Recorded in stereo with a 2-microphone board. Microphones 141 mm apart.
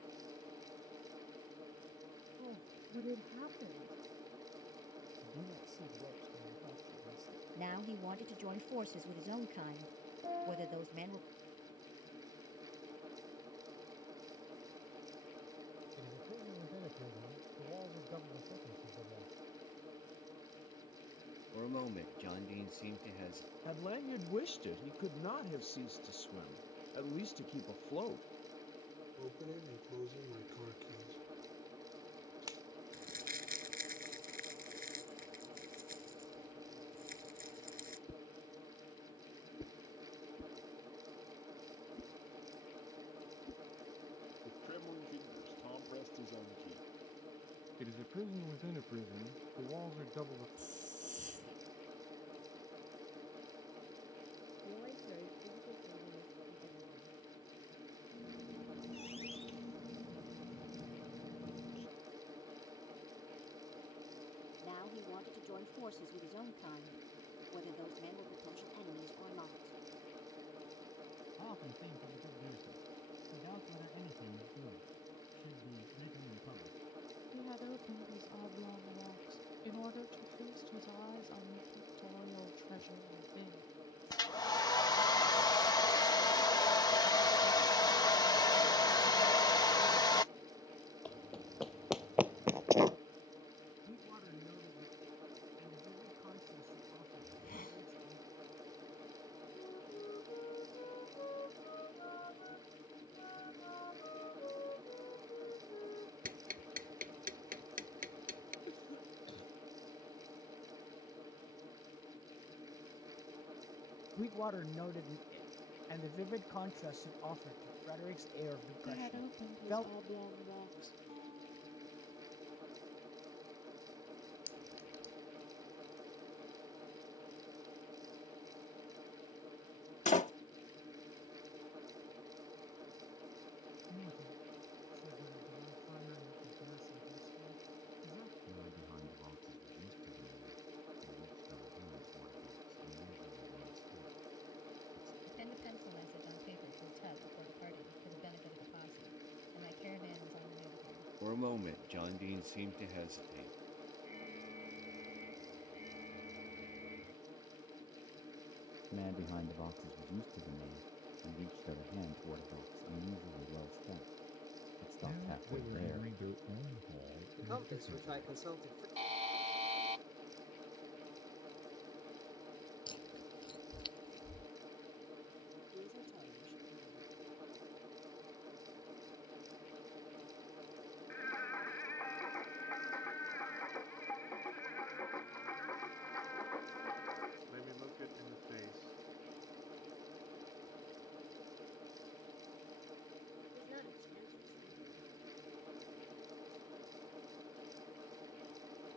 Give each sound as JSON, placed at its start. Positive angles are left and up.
{"t": 2.4, "sound": "a woman speaking", "side_deg": -65}
{"t": 5.2, "sound": "a man speaking", "side_deg": -25}
{"t": 7.5, "sound": "a woman speaking", "side_deg": -65}
{"t": 10.2, "sound": "a piano", "side_deg": -45}
{"t": 16.0, "sound": "a man speaking", "side_deg": -30}
{"t": 21.5, "sound": "a man speaking", "side_deg": 70}
{"t": 23.6, "sound": "a woman speaking", "side_deg": 40}
{"t": 29.2, "sound": "keys jangling", "side_deg": -25}
{"t": 32.9, "sound": "crumpling", "side_deg": -80}
{"t": 38.1, "sound": "a whoosh", "side_deg": 30}
{"t": 44.5, "sound": "a man speaking", "side_deg": 45}
{"t": 47.8, "sound": "a man speaking", "side_deg": -10}
{"t": 50.6, "sound": "a hiss", "side_deg": -60}
{"t": 54.6, "sound": "a woman speaking", "side_deg": 20}
{"t": 58.1, "sound": "a squeak", "side_deg": 45}
{"t": 64.6, "sound": "a woman speaking", "side_deg": 40}
{"t": 71.4, "sound": "a man speaking", "side_deg": 35}
{"t": 77.3, "sound": "a woman speaking", "side_deg": 30}
{"t": 84.1, "sound": "a hair dryer", "side_deg": 25}
{"t": 91.0, "sound": "running footsteps", "side_deg": 10}
{"t": 93.8, "sound": "a man speaking", "side_deg": -20}
{"t": 97.2, "sound": "a hiss", "side_deg": 75}
{"t": 99.5, "sound": "a flute", "side_deg": 35}
{"t": 106.2, "sound": "ticking", "side_deg": -75}
{"t": 108.7, "sound": "a cough", "side_deg": 40}
{"t": 114.2, "sound": "a man speaking", "side_deg": 20}
{"t": 118.8, "sound": "a woman speaking", "side_deg": 60}
{"t": 121.1, "sound": "a guitar", "side_deg": -45}
{"t": 124.5, "sound": "a clink", "side_deg": -15}
{"t": 130.1, "sound": "a door slam", "side_deg": 55}
{"t": 133.9, "sound": "a woman speaking", "side_deg": 25}
{"t": 138.5, "sound": "a man speaking", "side_deg": -30}
{"t": 145.3, "sound": "a woman speaking", "side_deg": 70}
{"t": 151.2, "sound": "a man speaking", "side_deg": -65}
{"t": 154.0, "sound": "an alarm", "side_deg": 50}
{"t": 158.9, "sound": "a man speaking", "side_deg": 50}
{"t": 165.0, "sound": "a man speaking", "side_deg": -70}
{"t": 167.4, "sound": "a man speaking", "side_deg": -30}
{"t": 169.0, "sound": "a buzzer", "side_deg": -50}
{"t": 172.9, "sound": "chewing", "side_deg": 30}
{"t": 175.7, "sound": "a woman speaking", "side_deg": -40}
{"t": 181.1, "sound": "singing", "side_deg": 15}
{"t": 187.5, "sound": "a man speaking", "side_deg": -25}
{"t": 193.5, "sound": "a woman speaking", "side_deg": -70}